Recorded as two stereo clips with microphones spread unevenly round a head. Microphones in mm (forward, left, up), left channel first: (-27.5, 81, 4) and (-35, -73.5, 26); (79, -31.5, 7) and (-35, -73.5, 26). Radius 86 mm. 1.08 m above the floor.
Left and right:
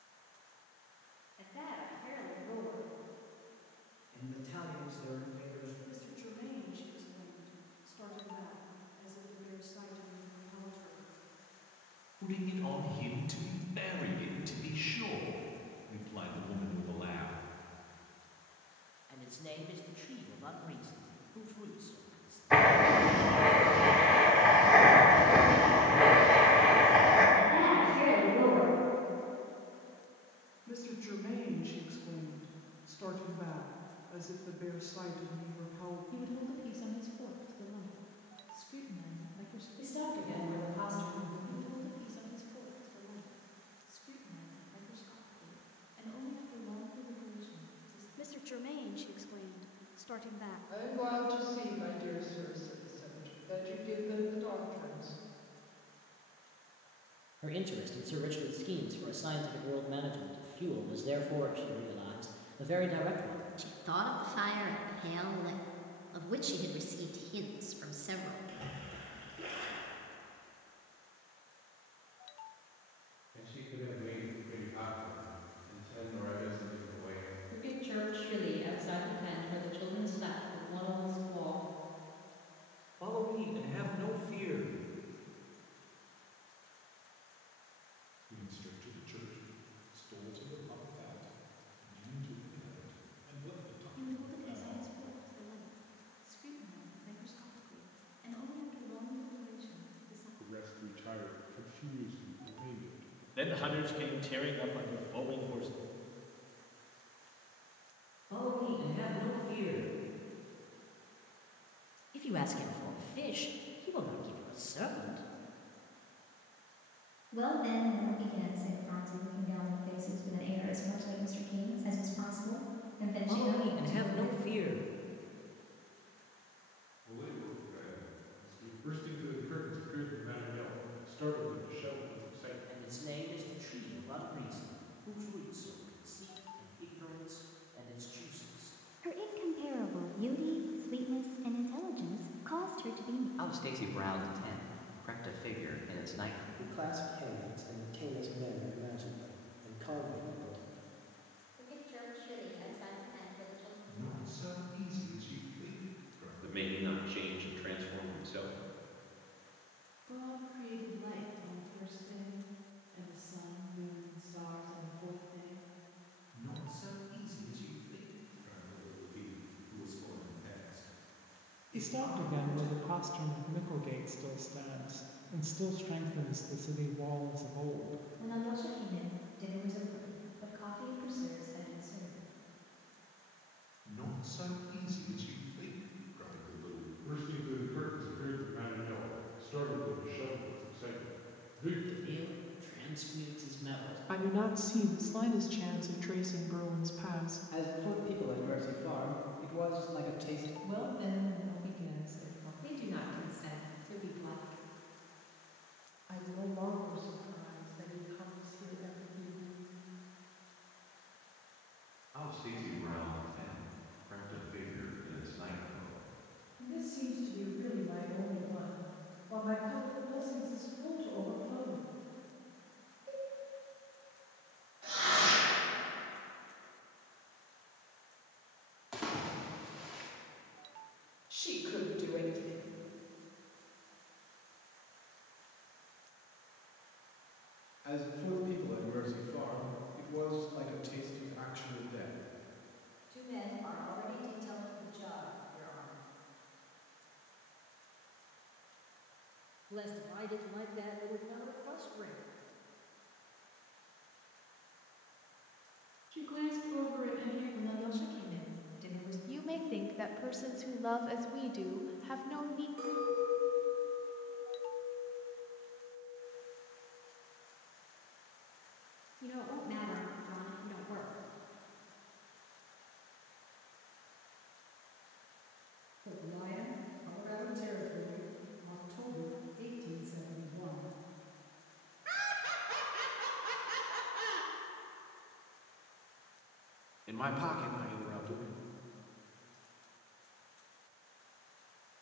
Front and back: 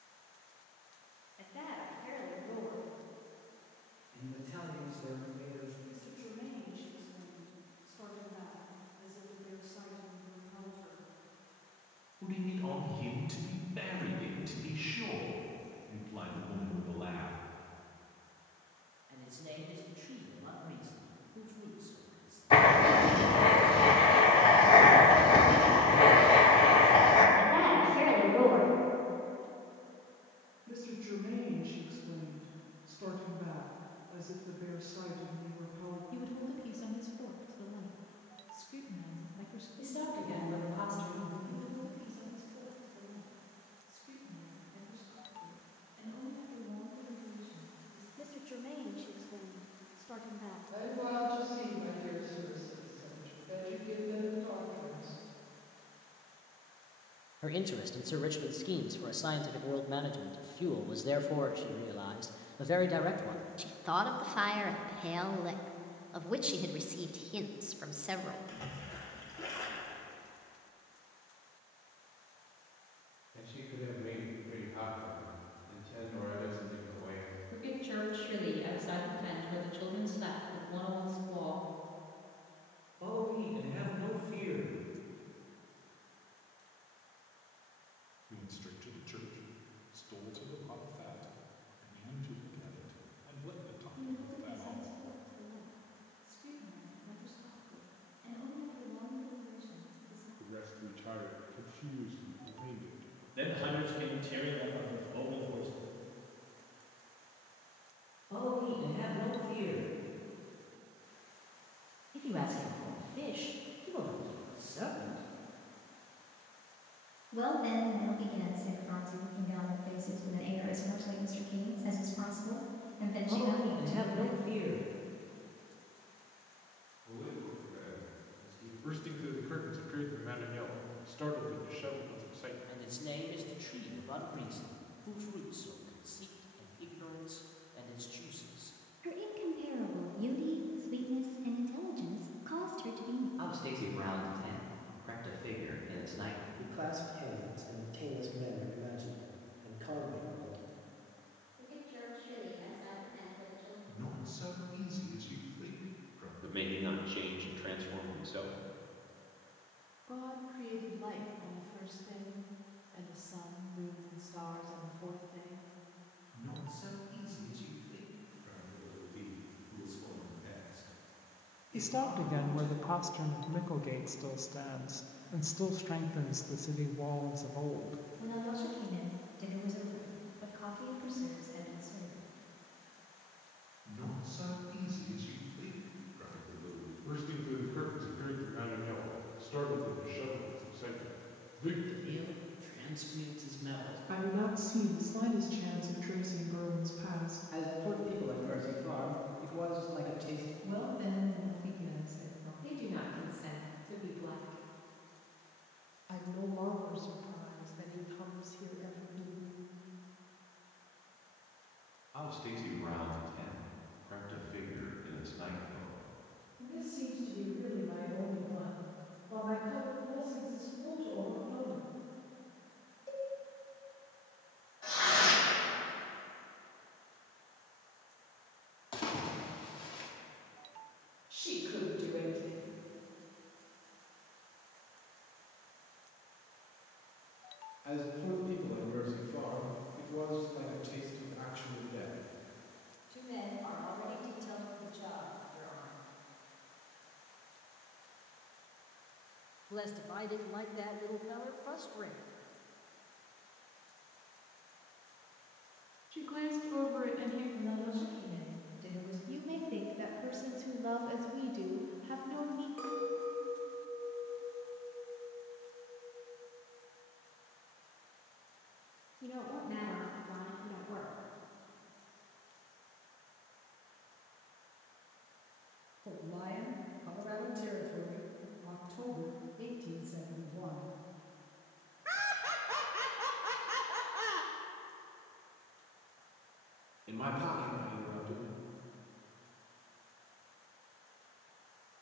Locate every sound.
1.4 s a woman speaking: 30° left, 1.3 m
4.1 s a man speaking: 130° left, 2.5 m
5.8 s a woman speaking: 95° left, 1.6 m
12.2 s a man speaking: 110° left, 1.3 m
19.1 s a man speaking: 165° left, 1.1 m
22.5 s writing: 15° right, 0.8 m
27.4 s a woman speaking: 85° right, 1.9 m
30.7 s a woman speaking: 165° left, 1.7 m
36.1 s a woman speaking: 30° left, 0.6 m
39.8 s a woman speaking: 45° left, 2.5 m
41.5 s a woman speaking: 150° left, 1.9 m
48.2 s a woman speaking: 105° left, 0.5 m
50.7 s a woman speaking: 145° left, 2.5 m
57.4 s a man speaking: 35° right, 0.5 m
63.6 s a woman speaking: 75° right, 0.7 m
68.5 s a splash: 35° right, 1.2 m
73.3 s a man speaking: 40° left, 3 m
77.5 s a woman speaking: 35° left, 1.8 m
83.0 s a man speaking: straight behind, 1.6 m
88.3 s a man speaking: 40° right, 1.4 m
94.0 s a woman speaking: 170° left, 2.5 m
100.4 s a man speaking: 130° right, 0.5 m
103.4 s a man speaking: 170° left, 1.3 m
108.3 s a man speaking: 75° left, 2 m
112.1 s a man speaking: 120° left, 0.8 m
117.3 s a woman speaking: 40° left, 1.5 m
123.3 s a man speaking: 120° left, 0.9 m
127.0 s a man speaking: 95° left, 2 m
128.8 s a man speaking: 75° right, 1.6 m
132.7 s a man speaking: 20° right, 1.1 m
139.0 s a woman speaking: 175° right, 0.5 m
143.4 s a man speaking: 140° left, 1.0 m
146.6 s a man speaking: 145° right, 1.2 m
151.6 s a woman speaking: 160° left, 2.5 m
153.9 s a man speaking: 30° right, 2.5 m
156.4 s a man speaking: 105° right, 1.1 m
160.1 s a woman speaking: 65° right, 1.6 m
166.3 s a man speaking: 45° left, 2.5 m
171.7 s a woman speaking: 35° right, 0.6 m
178.2 s a woman speaking: 15° left, 1.9 m
183.8 s a man speaking: 140° left, 2 m
187.0 s a man speaking: 5° right, 2.5 m
191.9 s a man speaking: 145° right, 0.9 m
194.1 s a woman speaking: 170° left, 1.0 m
197.5 s a man speaking: 105° left, 0.8 m
200.6 s a woman speaking: 150° right, 1.3 m
202.6 s a woman speaking: 80° left, 2.5 m
206.1 s a woman speaking: 10° right, 1.2 m
212.1 s a man speaking: 15° right, 2.5 m
216.6 s a woman speaking: 120° left, 2.5 m
223.1 s a cowbell: 45° right, 2 m
224.8 s tearing paper: 35° right, 2.5 m
228.9 s a splash: straight ahead, 1.0 m
231.3 s a woman speaking: 150° left, 2 m
237.8 s a man speaking: 60° left, 1.4 m
243.1 s a woman speaking: 5° left, 2 m
249.7 s a woman speaking: 30° right, 0.7 m
256.1 s a woman speaking: 80° right, 2 m
257.5 s a woman speaking: 125° left, 1.4 m
259.3 s a woman speaking: 170° left, 0.7 m
262.8 s a clink: 55° right, 1.6 m
269.2 s a woman speaking: 75° left, 0.8 m
276.1 s a woman speaking: 110° right, 1.0 m
282.1 s laughter: 90° right, 0.6 m
287.1 s a man speaking: 175° left, 1.0 m